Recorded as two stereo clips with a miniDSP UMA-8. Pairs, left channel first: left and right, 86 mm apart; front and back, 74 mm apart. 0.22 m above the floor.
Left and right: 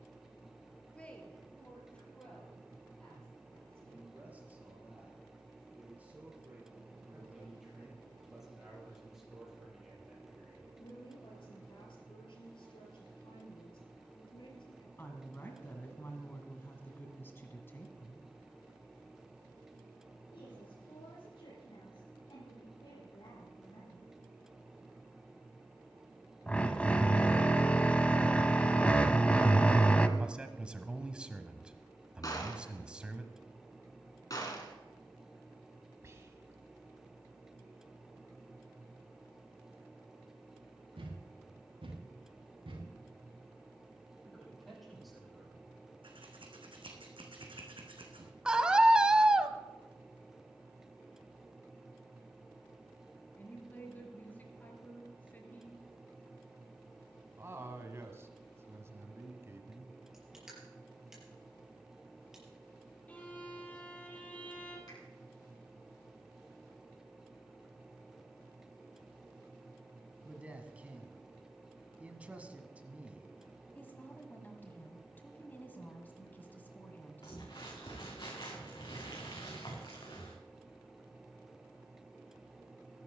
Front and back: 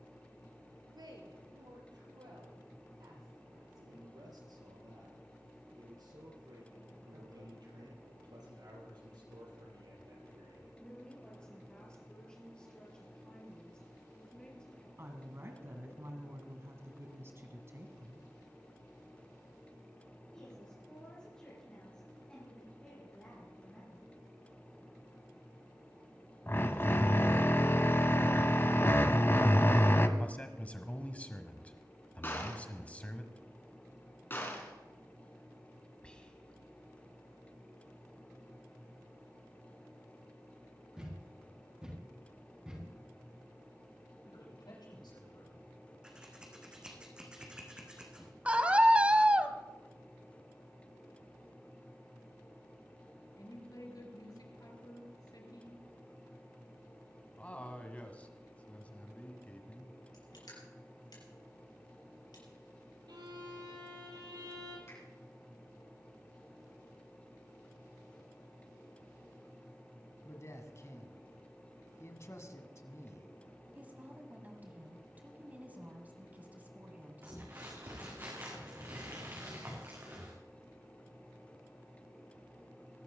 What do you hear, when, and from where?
0.9 s a woman speaking: 165° left, 3.5 m; by 4.1 s 170° left, 7.5 m
3.8 s a man speaking: 160° right, 4 m
7.0 s a man speaking: 175° right, 5.5 m
10.8 s a woman speaking: 80° left, 3.5 m
15.0 s a woman speaking: 145° left, 1.5 m
20.3 s a woman speaking: 75° left, 4 m
26.5 s a drill: 25° left, 0.8 m
30.2 s a man speaking: 30° right, 1.1 m
32.2 s a gunshot: 55° left, 2.5 m
36.0 s whispering: 65° right, 1.1 m
41.0 s a thud: 100° right, 4.5 m
44.2 s a man speaking: straight ahead, 7 m
46.0 s scissors: 100° right, 2 m
48.5 s a scream: 150° right, 1.0 m
53.4 s a woman speaking: 25° left, 4 m
57.4 s a man speaking: 55° right, 1.4 m
60.1 s crushing: 5° right, 4.5 m
63.1 s a violin: 165° left, 2.5 m
64.9 s a finger snap: 50° left, 6.5 m
70.2 s a man speaking: 20° right, 1.5 m
73.8 s a woman speaking: 135° left, 1.7 m
77.2 s crumpling: 125° left, 4.5 m